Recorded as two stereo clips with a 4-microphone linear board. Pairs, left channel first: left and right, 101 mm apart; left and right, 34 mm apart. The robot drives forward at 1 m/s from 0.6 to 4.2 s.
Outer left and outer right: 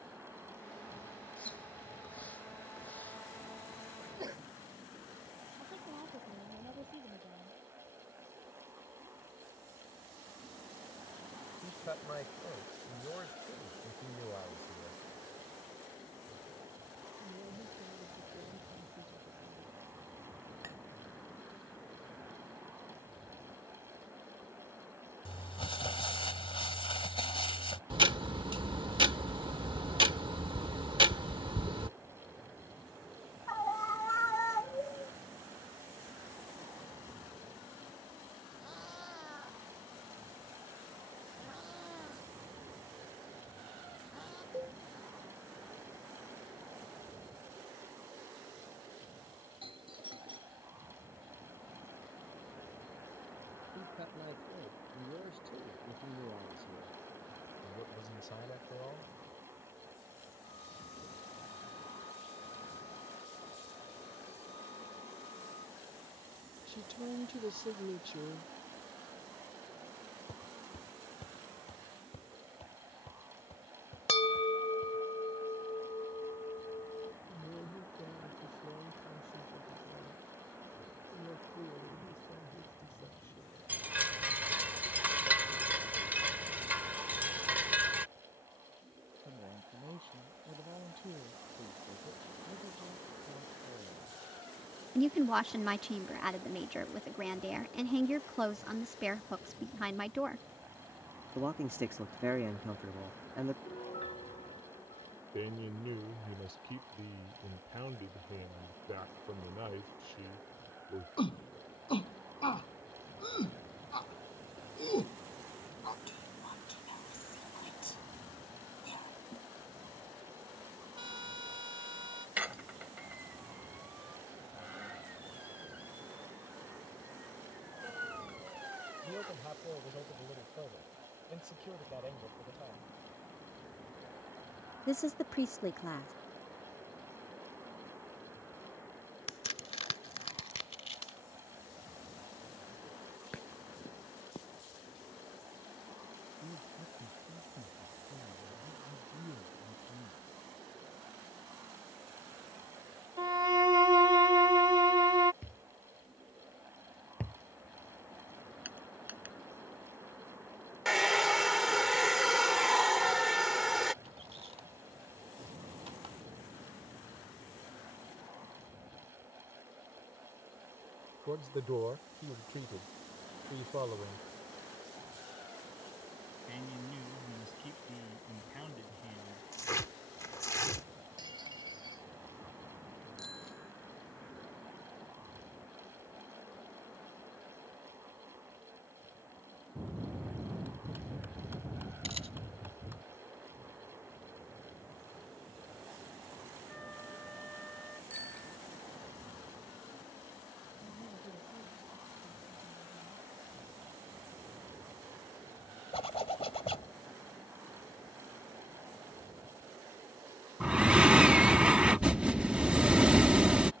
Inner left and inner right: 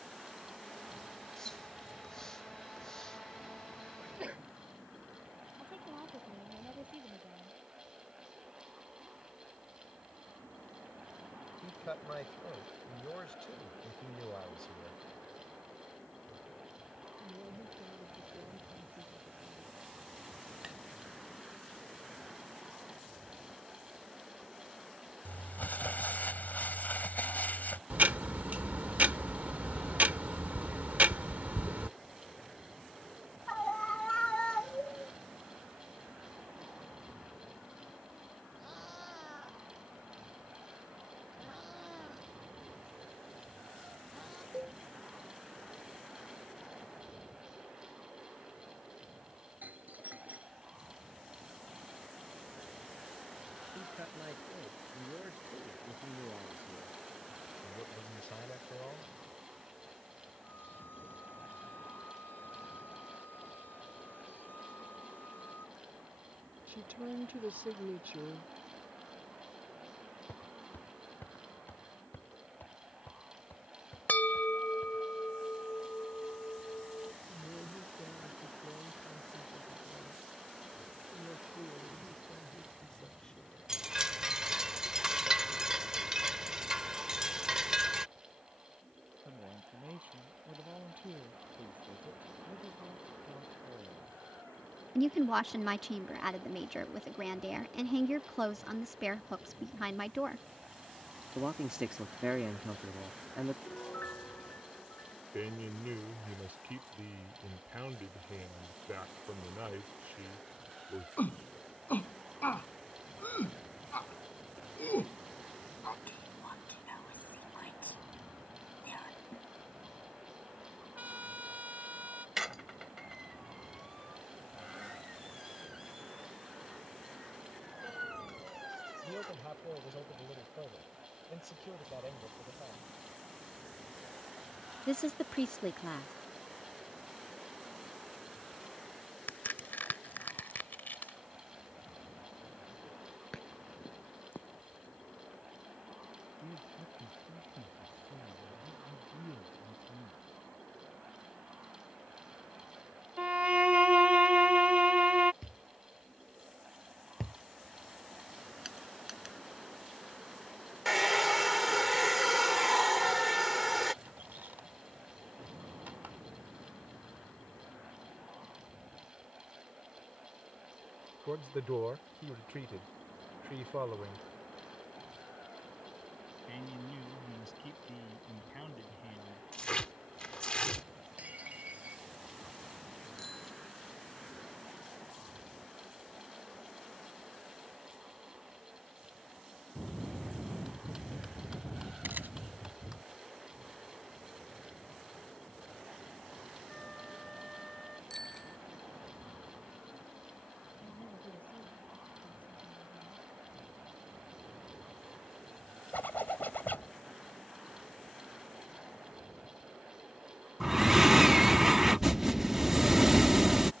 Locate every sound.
1.4 s a splash: 15° left (ahead or behind)
4.0 s a sneeze: 40° right (ahead or behind); by 4.5 s 35° right (ahead or behind)
5.6 s a woman speaking: 50° right (ahead or behind)
11.6 s a man speaking: 25° left (ahead or behind)
17.2 s a woman speaking: 85° right
20.6 s tapping: 25° right (ahead or behind)
25.2 s crumpling: 65° left (ahead or behind)
27.9 s ticking: 55° right (ahead or behind)
33.5 s a scream: 30° left (ahead or behind)
38.6 s a cat meowing: 5° right (ahead or behind)
44.5 s a cowbell: 25° right (ahead or behind)
49.6 s a doorbell: 60° right (ahead or behind)
53.8 s a man speaking: 65° right (ahead or behind)
57.6 s a man speaking: 45° left (ahead or behind)
60.4 s a violin: 85° left
66.7 s a woman speaking: 60° right (ahead or behind)
70.3 s footsteps: 80° left; by 75.0 s 85° left
74.1 s a bell: 75° left (ahead or behind)
77.3 s a woman speaking: 25° left (ahead or behind)
83.7 s a chime: 20° right (ahead or behind)
89.2 s a woman speaking: 50° right (ahead or behind)
95.0 s a woman speaking: 5° right (ahead or behind)
101.3 s a man speaking: 25° right (ahead or behind)
103.7 s a piano: 75° left (ahead or behind)
105.3 s a man speaking: 60° right (ahead or behind)
111.2 s a shout: 60° left (ahead or behind)
116.0 s whispering: 65° left (ahead or behind)
119.3 s a snare drum: 45° left (ahead or behind)
121.0 s a trumpet: 55° right (ahead or behind)
122.4 s a squeak: 15° right (ahead or behind)
129.0 s a man speaking: 10° right (ahead or behind)
134.9 s a woman speaking: 30° left (ahead or behind)
139.3 s a crack: 80° left
143.3 s footsteps: 15° left (ahead or behind); by 146.0 s 75° left (ahead or behind)
146.4 s a man speaking: 70° right (ahead or behind)
153.2 s a violin: 50° right (ahead or behind)
155.4 s a thud: 15° left (ahead or behind)
158.7 s crushing: 15° right (ahead or behind)
160.8 s a hair dryer: 5° right (ahead or behind)
164.0 s a squeak: 70° right (ahead or behind)
165.4 s an explosion: 75° right (ahead or behind)
171.3 s a man speaking: 55° right (ahead or behind)
176.5 s a man speaking: 5° right (ahead or behind)
179.5 s tearing paper: 30° left (ahead or behind)
181.2 s dishes clattering: 50° right (ahead or behind)
183.2 s a bicycle bell: 5° left (ahead or behind)
189.8 s a bell: 20° right (ahead or behind)
192.0 s a camera shutter: 80° right
196.7 s a flute: 10° left (ahead or behind)
198.1 s a bicycle bell: 15° left (ahead or behind)
200.8 s a woman speaking: 45° left (ahead or behind)
205.9 s a zipper: 75° left (ahead or behind)
210.6 s breathing: 10° right (ahead or behind)